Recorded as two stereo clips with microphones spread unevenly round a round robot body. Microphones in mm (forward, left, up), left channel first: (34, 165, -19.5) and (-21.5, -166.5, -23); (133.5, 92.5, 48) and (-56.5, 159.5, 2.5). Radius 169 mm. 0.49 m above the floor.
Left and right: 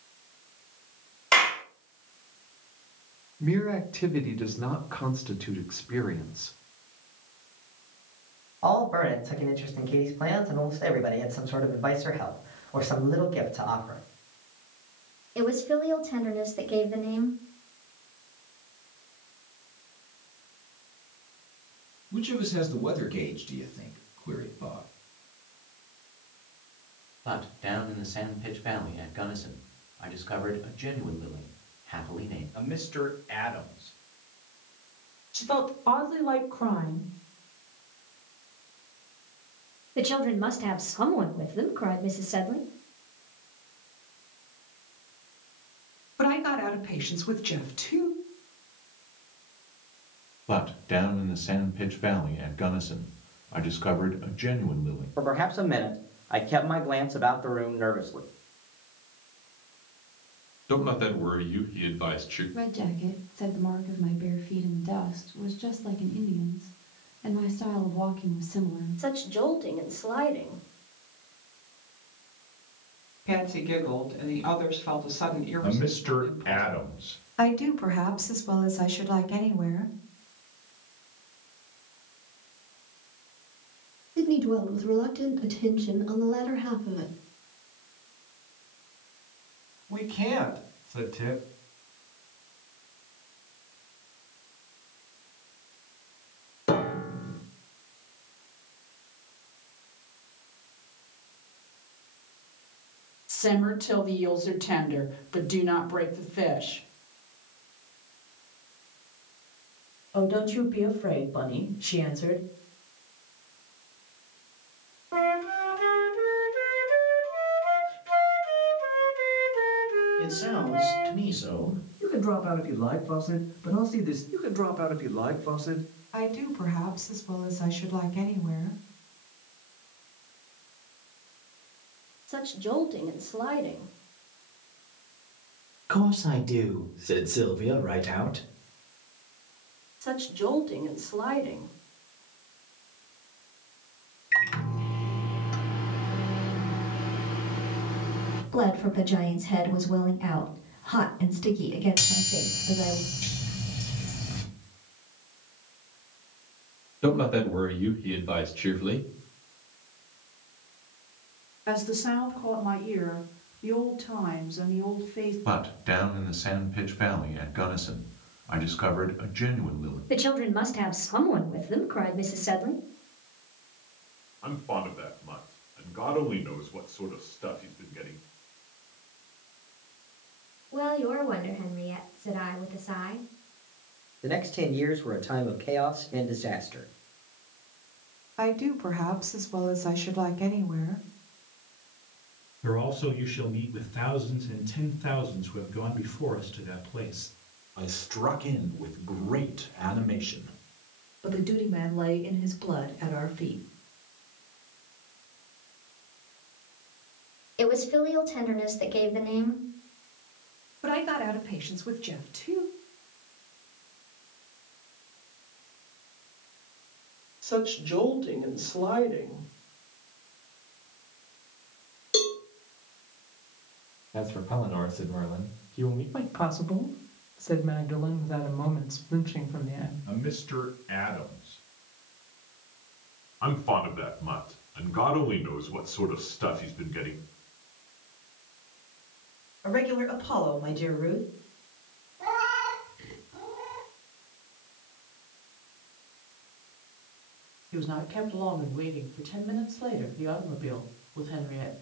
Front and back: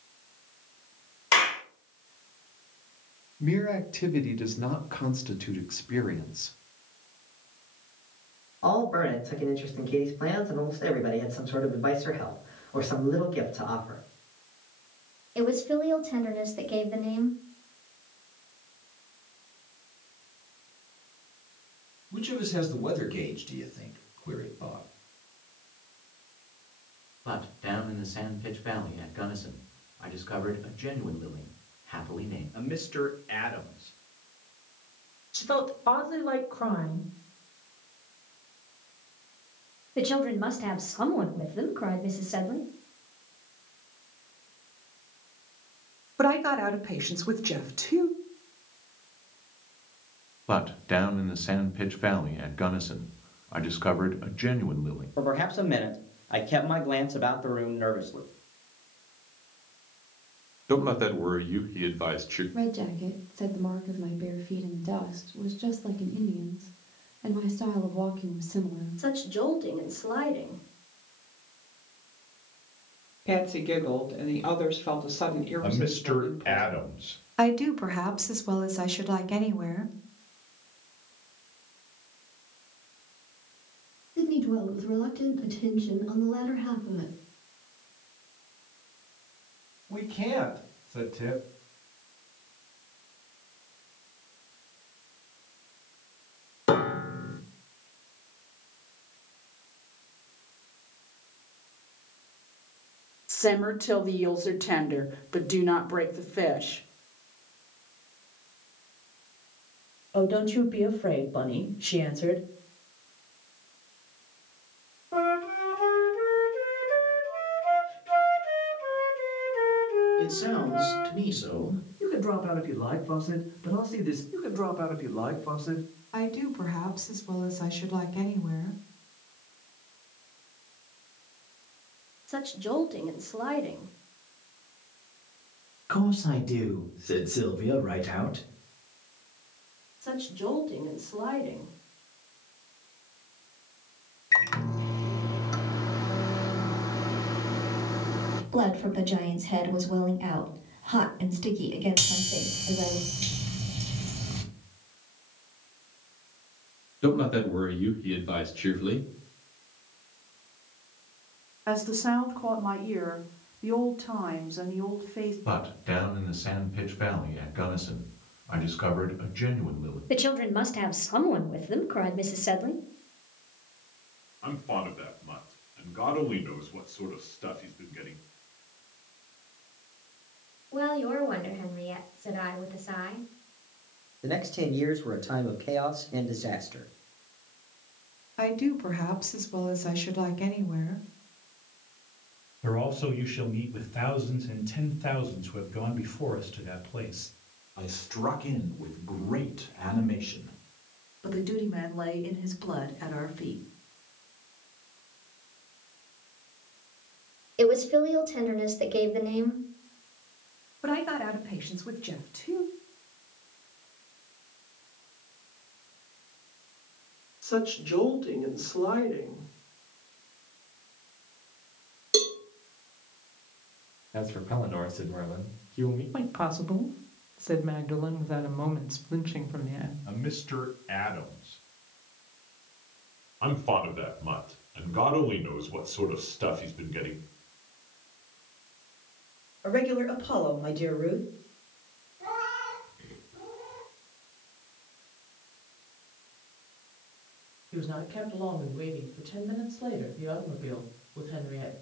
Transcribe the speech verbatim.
Mere activity does not constitute experience. Alberta took an interest in Katie's plans, and almost everybody had some sort of advice or help, or some little gift to offer. It was filial tenderness that gave the name. Which of us has the weather gauge, do you think? Queried Bob. But down in the Sandpitch Valley at Gunnison, I discovered a genuine lily, happily named a Mister Adams. She felt oddly like crying. The children must have someone with them, cried Missus Sedley. But I got out of patience with Jeff, too. But down in the Sandpitch Valley at Gunnison, I discovered a genuine lily. For perhaps a minute, I kept my glance about the room nervously. Don't let that worry you, he advised Chick. Red Jacket said the mark of my bare feet in the dust was just like an Indian's, and my style of walking was similar. Such jolting and sliding. Patsy giggled, and the others felt a sudden irresistible impulse. Mister Adams. I do, perhaps, as well as I should like anywhere. Sydney dwelled with reluctant attention on the latter half of it. We can't, said Tip. Simmer till the eels are tender, but do not break the fish. Oh, don't you be afraid, Bunny, she answered. It sounds to me so. You can drop out if you like, Fawcett, but I'll see this. You can drop out if you like, Fawcett. I do, perhaps, as well as I should like anywhere. Such jolting and sliding. Course I do, said Sylvia right out. Such jolting and sliding. Blood from the giant's head was welling out, hot and sticky against my face as I was... Don't let that worry you, he advised cheerfully. As the sound caught my ear, the old times and the old faith... But down in the Sandpitch Valley at Gunnison, I discovered a genuine lily. The children must have someone with them, cried Missus Sedley. I'm fond of that mutt, and God only knows what sort of stuff he's been getting. Well, you're a wonder, Henriette, said I with a sigh. The next ten years were a time of chaos and disaster. I do, perhaps, as well as I should like anywhere. For also you shall meet with thousands and ten thousands who have gone before us to that place. I struck in with great animation. But the duty man lay in his blood at our feet. It was filial tenderness that gave the name. But I got out of patience with Jeff, too. Such jolting and sliding. As for Pellinore, said Merlin, he will meet... Quite possible, said Magdalen without a moment's flinching from the end. A Mister Adams. I'm fond of that mutt, and God only knows what sort of stuff he's been getting. A regular Apollo, my dear Ruth. He was not kept long in waiting, for ten minutes later, the automobile, with Henriette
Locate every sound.
1.3 s a clap: 5° right, 1.9 m
3.4 s a man speaking: straight ahead, 0.8 m
8.6 s a man speaking: 20° right, 2.5 m
15.3 s a woman speaking: 175° right, 1.0 m
22.1 s a man speaking: 25° left, 2.5 m
27.2 s a man speaking: 30° right, 2 m
32.5 s a man speaking: 25° left, 1.9 m
35.3 s a woman speaking: 10° left, 1.9 m
40.0 s a woman speaking: 135° right, 0.7 m
46.2 s a woman speaking: 100° left, 1.1 m
50.5 s a man speaking: 95° left, 0.7 m
55.2 s a man speaking: 25° right, 0.7 m
60.7 s a man speaking: 105° left, 0.9 m
62.5 s a woman speaking: 120° left, 0.9 m
69.0 s a woman speaking: 5° right, 2 m
73.3 s a woman speaking: 50° left, 1.2 m
75.6 s a man speaking: 25° left, 2.5 m
77.4 s a woman speaking: 95° left, 1.1 m
84.2 s a woman speaking: 75° right, 1.4 m
89.9 s a man speaking: 130° right, 1.8 m
96.7 s a piano: 15° left, 0.6 m
103.3 s a woman speaking: 65° left, 1.3 m
110.1 s a woman speaking: 25° left, 2.5 m
115.1 s a flute: 75° right, 1.5 m
120.2 s a man speaking: 20° left, 2 m
122.0 s a man speaking: 40° left, 2 m
124.3 s a man speaking: 125° right, 0.7 m
126.1 s a woman speaking: 55° left, 1.8 m
132.3 s a woman speaking: 150° right, 0.7 m
135.9 s a man speaking: 50° right, 0.8 m
140.0 s a woman speaking: 120° right, 1.6 m
144.3 s a microwave: 60° left, 0.6 m
148.5 s a woman speaking: 120° left, 1.8 m
152.0 s a chime: 100° left, 1.3 m
157.0 s a man speaking: 5° right, 1.5 m
161.7 s a woman speaking: 115° left, 1.3 m
165.4 s a man speaking: 65° right, 1.6 m
170.1 s a woman speaking: 30° left, 1.0 m
174.4 s a man speaking: straight ahead, 1.5 m
180.7 s a woman speaking: 30° left, 2.5 m
184.2 s a man speaking: 175° right, 0.8 m
188.4 s a woman speaking: 25° right, 0.7 m
192.6 s a man speaking: 30° left, 2.5 m
197.8 s a man speaking: 55° right, 1.1 m
201.2 s a woman speaking: 35° right, 1.3 m
207.6 s a woman speaking: 120° left, 1.4 m
210.8 s a woman speaking: 120° right, 0.9 m
217.4 s a woman speaking: 25° right, 2 m
222.1 s a cowbell: 115° left, 1.4 m
224.1 s a man speaking: 15° left, 1.1 m
226.1 s a woman speaking: 140° left, 0.8 m
230.1 s a man speaking: 25° left, 2.5 m
233.4 s a man speaking: 115° left, 1.6 m
239.6 s a man speaking: 30° left, 2 m
242.2 s a cat meowing: 130° right, 1.3 m
247.7 s a woman speaking: 130° right, 1.7 m